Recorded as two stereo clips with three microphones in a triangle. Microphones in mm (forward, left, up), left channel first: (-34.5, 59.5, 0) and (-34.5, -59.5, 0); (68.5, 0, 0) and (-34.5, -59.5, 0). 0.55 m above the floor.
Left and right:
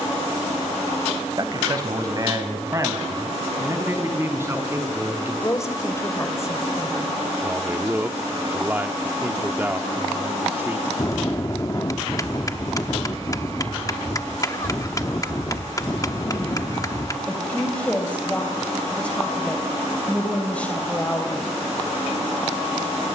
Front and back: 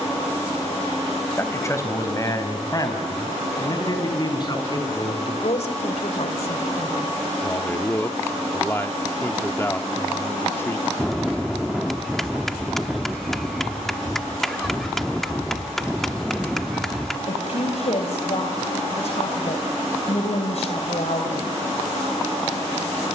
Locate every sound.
1.4 s a man speaking: 40° right, 3 m; by 5.3 s 20° right, 6 m
5.4 s a woman speaking: 25° left, 3 m
7.4 s a man speaking: 30° right, 0.9 m
11.0 s a bell: 115° left, 0.9 m
17.3 s a woman speaking: 10° left, 3 m